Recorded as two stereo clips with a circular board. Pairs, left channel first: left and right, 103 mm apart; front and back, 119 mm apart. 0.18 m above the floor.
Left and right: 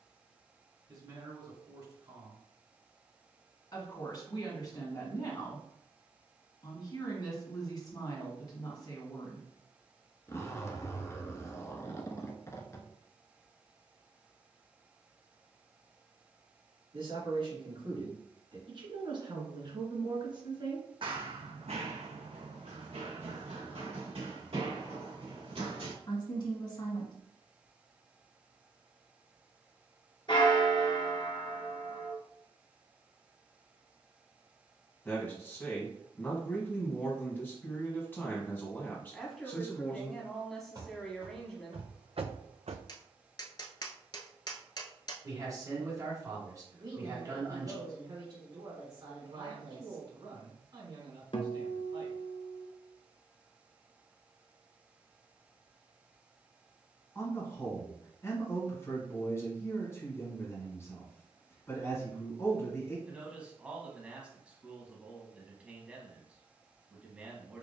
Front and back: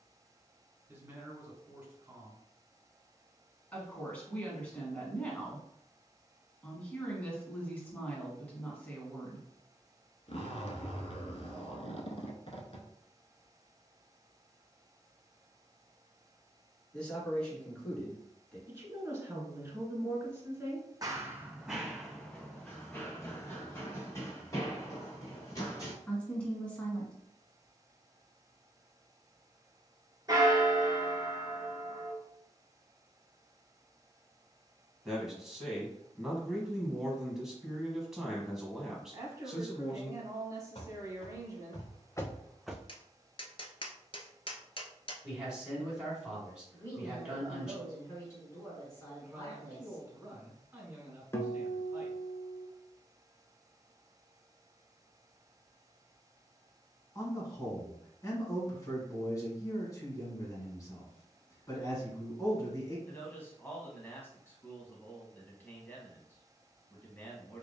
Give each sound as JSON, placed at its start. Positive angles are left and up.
{"t": 0.9, "sound": "a man speaking", "azimuth_deg": -115, "distance_m": 2.0}
{"t": 3.7, "sound": "a woman speaking", "azimuth_deg": 70, "distance_m": 1.5}
{"t": 10.3, "sound": "a zipper", "azimuth_deg": 30, "distance_m": 0.7}
{"t": 16.9, "sound": "a man speaking", "azimuth_deg": -80, "distance_m": 2.0}
{"t": 18.7, "sound": "a woman speaking", "azimuth_deg": -115, "distance_m": 1.7}
{"t": 21.0, "sound": "running footsteps", "azimuth_deg": -120, "distance_m": 0.6}
{"t": 26.1, "sound": "a woman speaking", "azimuth_deg": 75, "distance_m": 1.4}
{"t": 30.3, "sound": "a bell", "azimuth_deg": 125, "distance_m": 0.9}
{"t": 35.0, "sound": "a man speaking", "azimuth_deg": 100, "distance_m": 1.2}
{"t": 39.1, "sound": "a woman speaking", "azimuth_deg": 175, "distance_m": 1.2}
{"t": 40.8, "sound": "running footsteps", "azimuth_deg": -45, "distance_m": 1.6}
{"t": 42.9, "sound": "tapping", "azimuth_deg": 40, "distance_m": 0.6}
{"t": 45.2, "sound": "a man speaking", "azimuth_deg": -105, "distance_m": 2.0}
{"t": 46.7, "sound": "a woman speaking", "azimuth_deg": -55, "distance_m": 2.0}
{"t": 49.2, "sound": "a man speaking", "azimuth_deg": -105, "distance_m": 1.9}
{"t": 51.3, "sound": "a guitar", "azimuth_deg": 65, "distance_m": 0.6}
{"t": 57.1, "sound": "a man speaking", "azimuth_deg": 40, "distance_m": 1.6}
{"t": 63.1, "sound": "a man speaking", "azimuth_deg": -35, "distance_m": 1.1}